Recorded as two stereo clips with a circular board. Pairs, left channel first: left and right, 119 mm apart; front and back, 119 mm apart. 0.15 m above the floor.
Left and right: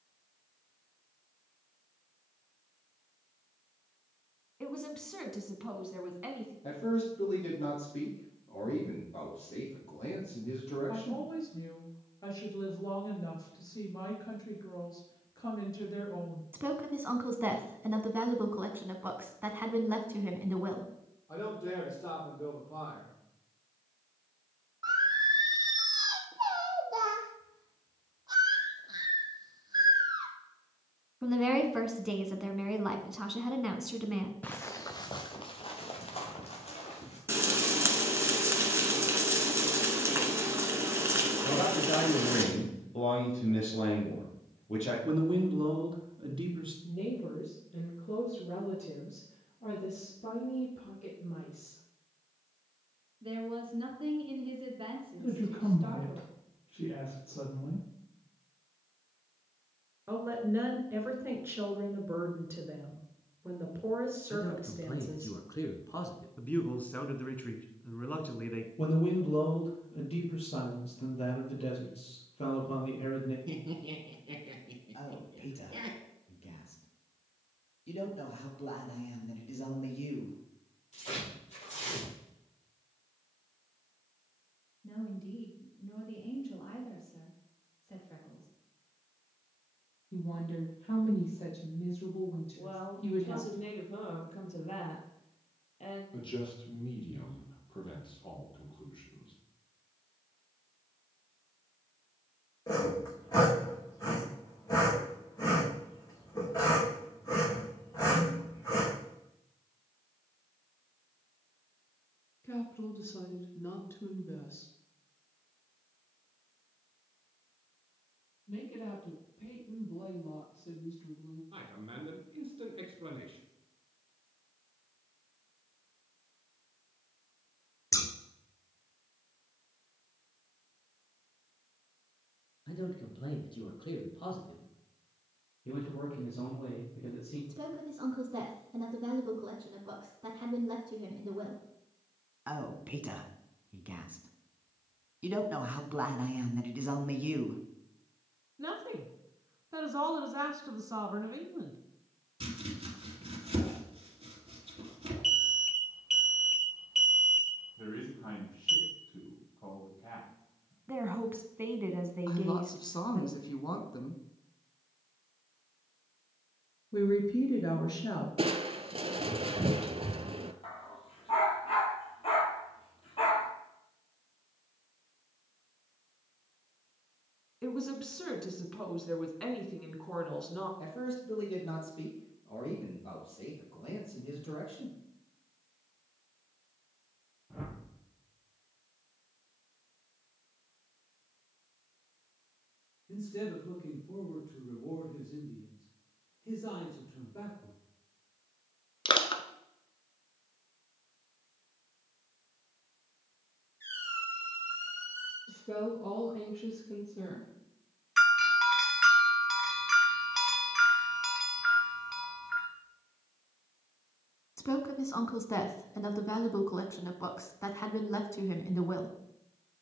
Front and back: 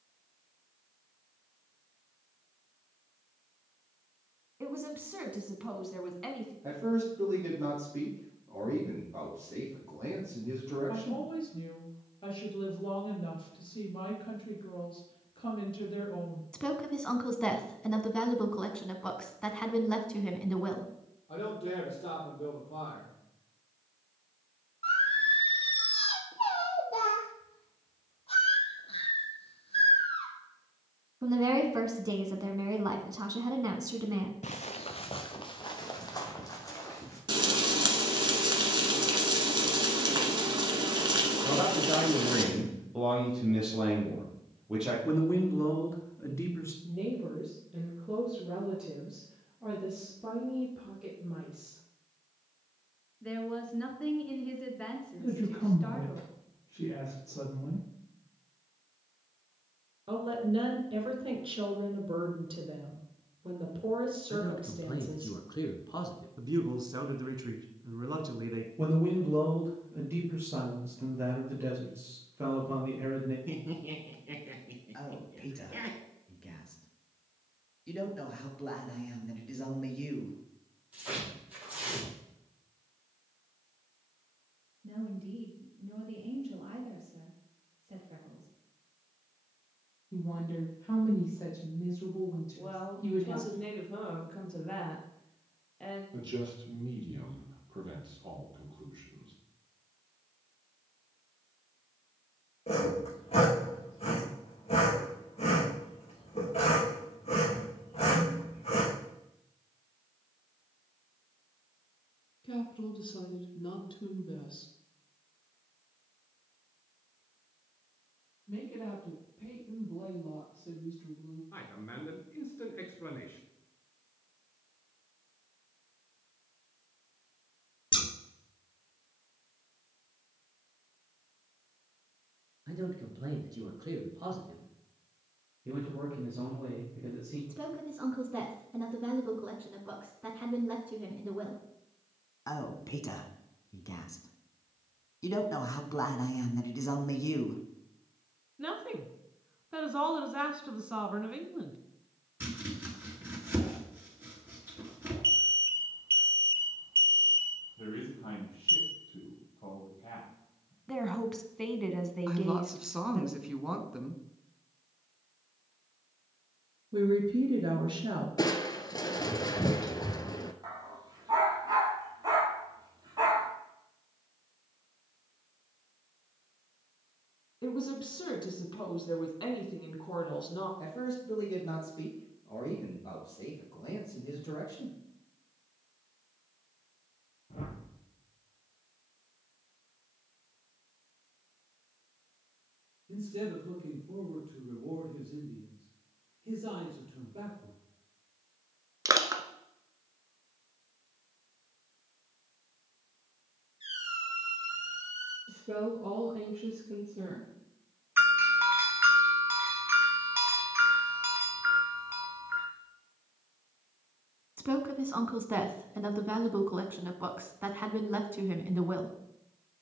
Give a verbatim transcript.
It was absurd to suppose there was anything. At first, Billy did not speak, or even vouchsafe a glance in his I direction. always knew I should live long enough to see my country girls come into their own. Spoke of his uncle's death and of the valuable collection of books that had been left to him in the will. I don't dare to stop and build a fire. From the very first days of their married life, Natasha had announced her demand. How about the diamond ring belonging to Miss Langmore, which I... When the wind lulled, a deeper... Neighbors and close relatives are the spiny pocket mice. There was nothing in his advances Did you come, startle. Moat? She asked suddenly. I'll let none ever think children a burden to them. When the poorest circumstances... You are clearly positive. The bugles sounded the retreat, and reluctantly they... When the wind lulled, a deeper silence than that of the deserts fell upon the arid... Oh, Peter, he gasped. You don't know how glad I am that it is only you. No, indeed, nor the angel either, sir, said Freckles. He wondered how many such miserable winters well, he would designated her if it comes to that. And a just medium prevents all conclusions. Capital decided not to invest. Make it out to Peyton Blaylock, said Mister Blue. I demand an instant explanation. I don't complain that you are clearly positive. He went to work in his own way because it seemed... Spoke of his uncle's death and of the valuable collection of books that had been left to him in the will. Oh, Peter, he gasped. You don't know how glad I am that it is only you. Nothing. That is all that is asked of the sovereign of England. There is a kind of ship, too, called the Cat. Their hopes faded as they I've gazed. Lots of songs if you want them. We repeated our shout. It was absurd to suppose there was anything in Cornwall's not... At first, Billy did not speak, or even vouchsafe a glance in his direction. Instead of looking forward to reward his Indians, his eyes are turned backward. Dispelled all anxious concern. Spoke of his uncle's death and of the valuable collection of books that had been left to him in the will.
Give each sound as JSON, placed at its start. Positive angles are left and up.
{"t": 4.6, "sound": "a woman speaking", "azimuth_deg": 150, "distance_m": 1.7}
{"t": 6.6, "sound": "a man speaking", "azimuth_deg": 110, "distance_m": 5.0}
{"t": 10.9, "sound": "a woman speaking", "azimuth_deg": 35, "distance_m": 3.5}
{"t": 16.5, "sound": "a woman speaking", "azimuth_deg": -65, "distance_m": 1.2}
{"t": 21.3, "sound": "a man speaking", "azimuth_deg": 25, "distance_m": 5.0}
{"t": 24.8, "sound": "singing", "azimuth_deg": -35, "distance_m": 1.3}
{"t": 31.2, "sound": "a woman speaking", "azimuth_deg": -175, "distance_m": 1.2}
{"t": 34.4, "sound": "footsteps", "azimuth_deg": 10, "distance_m": 1.1}
{"t": 37.3, "sound": "frying", "azimuth_deg": -150, "distance_m": 1.5}
{"t": 41.4, "sound": "a man speaking", "azimuth_deg": 95, "distance_m": 5.0}
{"t": 45.0, "sound": "a man speaking", "azimuth_deg": -60, "distance_m": 2.0}
{"t": 46.8, "sound": "a woman speaking", "azimuth_deg": 95, "distance_m": 3.5}
{"t": 53.2, "sound": "a woman speaking", "azimuth_deg": -80, "distance_m": 2.5}
{"t": 55.2, "sound": "a woman speaking", "azimuth_deg": 55, "distance_m": 5.0}
{"t": 60.1, "sound": "a woman speaking", "azimuth_deg": -155, "distance_m": 2.5}
{"t": 64.3, "sound": "a man speaking", "azimuth_deg": 40, "distance_m": 1.4}
{"t": 66.4, "sound": "a man speaking", "azimuth_deg": 155, "distance_m": 1.2}
{"t": 68.8, "sound": "a man speaking", "azimuth_deg": 110, "distance_m": 3.5}
{"t": 73.5, "sound": "laughter", "azimuth_deg": -115, "distance_m": 2.0}
{"t": 74.9, "sound": "a man speaking", "azimuth_deg": 85, "distance_m": 2.5}
{"t": 80.9, "sound": "tearing paper", "azimuth_deg": 100, "distance_m": 6.0}
{"t": 84.8, "sound": "a woman speaking", "azimuth_deg": 150, "distance_m": 3.0}
{"t": 90.1, "sound": "a woman speaking", "azimuth_deg": 60, "distance_m": 5.0}
{"t": 92.5, "sound": "a woman speaking", "azimuth_deg": 80, "distance_m": 3.5}
{"t": 96.1, "sound": "a man speaking", "azimuth_deg": 135, "distance_m": 3.5}
{"t": 102.7, "sound": "sawing", "azimuth_deg": 30, "distance_m": 4.5}
{"t": 108.1, "sound": "a snare drum", "azimuth_deg": 90, "distance_m": 4.5}
{"t": 112.4, "sound": "a woman speaking", "azimuth_deg": 25, "distance_m": 2.0}
{"t": 118.5, "sound": "a woman speaking", "azimuth_deg": 75, "distance_m": 5.5}
{"t": 121.5, "sound": "a man speaking", "azimuth_deg": -65, "distance_m": 2.0}
{"t": 127.9, "sound": "scissors", "azimuth_deg": 35, "distance_m": 1.2}
{"t": 132.7, "sound": "a man speaking", "azimuth_deg": 125, "distance_m": 2.5}
{"t": 135.7, "sound": "a man speaking", "azimuth_deg": 110, "distance_m": 3.5}
{"t": 137.5, "sound": "a woman speaking", "azimuth_deg": -110, "distance_m": 1.5}
{"t": 142.5, "sound": "a man speaking", "azimuth_deg": -25, "distance_m": 1.2}
{"t": 148.6, "sound": "a woman speaking", "azimuth_deg": -110, "distance_m": 1.1}
{"t": 152.4, "sound": "chopping", "azimuth_deg": -110, "distance_m": 2.5}
{"t": 155.2, "sound": "an alarm", "azimuth_deg": -170, "distance_m": 0.7}
{"t": 157.8, "sound": "a man speaking", "azimuth_deg": 35, "distance_m": 5.0}
{"t": 160.9, "sound": "a woman speaking", "azimuth_deg": -80, "distance_m": 1.0}
{"t": 162.3, "sound": "a woman speaking", "azimuth_deg": 95, "distance_m": 1.2}
{"t": 166.9, "sound": "a woman speaking", "azimuth_deg": 140, "distance_m": 2.0}
{"t": 168.4, "sound": "crushing", "azimuth_deg": -55, "distance_m": 0.6}
{"t": 170.6, "sound": "a dog barking", "azimuth_deg": 125, "distance_m": 2.0}
{"t": 177.6, "sound": "a woman speaking", "azimuth_deg": 5, "distance_m": 1.8}
{"t": 180.8, "sound": "a man speaking", "azimuth_deg": 55, "distance_m": 5.0}
{"t": 187.5, "sound": "a whoosh", "azimuth_deg": 0, "distance_m": 1.7}
{"t": 193.1, "sound": "a man speaking", "azimuth_deg": 150, "distance_m": 3.5}
{"t": 199.1, "sound": "crushing", "azimuth_deg": 125, "distance_m": 0.9}
{"t": 203.8, "sound": "a squeak", "azimuth_deg": 20, "distance_m": 3.5}
{"t": 205.5, "sound": "a woman speaking", "azimuth_deg": 145, "distance_m": 3.0}
{"t": 208.2, "sound": "a doorbell", "azimuth_deg": -175, "distance_m": 1.5}
{"t": 214.6, "sound": "a woman speaking", "azimuth_deg": 120, "distance_m": 1.1}